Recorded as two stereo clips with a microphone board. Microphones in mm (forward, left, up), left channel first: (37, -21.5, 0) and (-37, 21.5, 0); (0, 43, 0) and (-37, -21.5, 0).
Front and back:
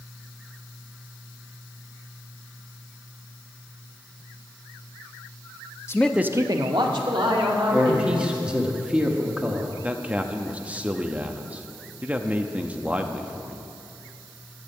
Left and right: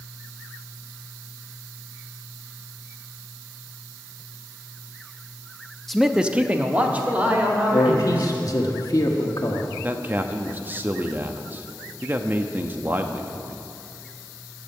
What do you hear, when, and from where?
5.9 s a man speaking: 25° right, 0.6 m; by 8.4 s 170° left, 3.5 m
7.7 s a man speaking: 75° left, 1.2 m
9.8 s a man speaking: 150° right, 0.7 m